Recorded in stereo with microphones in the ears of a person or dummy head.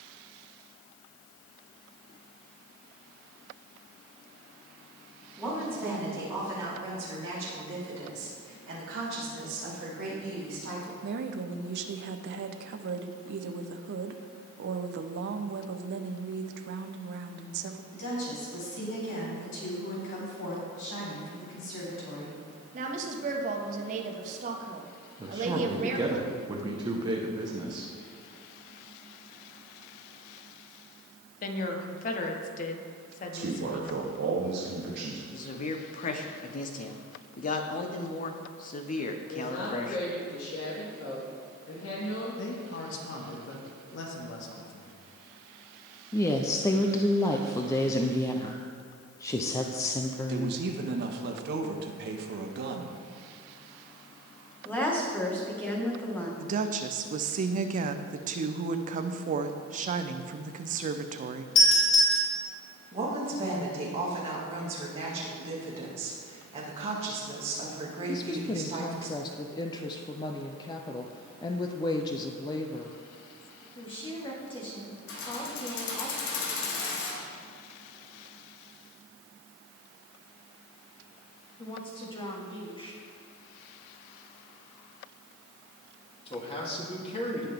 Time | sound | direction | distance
5.4 | a woman speaking | 5° right (ahead or behind) | 3.5 m
11.0 | a woman speaking | 60° right (ahead or behind) | 0.8 m
17.9 | a woman speaking | 60° left (ahead or behind) | 4 m
22.7 | a woman speaking | 45° right (ahead or behind) | 1.4 m
25.2 | a man speaking | 25° right (ahead or behind) | 1.2 m
31.4 | a woman speaking | 50° left (ahead or behind) | 1.2 m
33.3 | a man speaking | 55° right (ahead or behind) | 1.1 m
35.3 | a man speaking | 40° left (ahead or behind) | 0.9 m
39.3 | a woman speaking | 85° left | 2.5 m
42.4 | a man speaking | 70° left (ahead or behind) | 1.6 m
46.1 | a woman speaking | 20° left (ahead or behind) | 0.6 m
50.3 | a man speaking | 60° right (ahead or behind) | 1.4 m
54.6 | a woman speaking | 10° left (ahead or behind) | 1.7 m
56.4 | a woman speaking | 40° right (ahead or behind) | 0.7 m
61.5 | a doorbell | 50° left (ahead or behind) | 3.5 m
62.9 | a woman speaking | 35° right (ahead or behind) | 2 m
68.1 | a woman speaking | 25° left (ahead or behind) | 0.6 m
73.8 | a woman speaking | 20° left (ahead or behind) | 1.6 m
75.1 | keys jangling | 75° left (ahead or behind) | 1.8 m
81.6 | a woman speaking | 20° left (ahead or behind) | 1.4 m
86.3 | a man speaking | 35° left (ahead or behind) | 2 m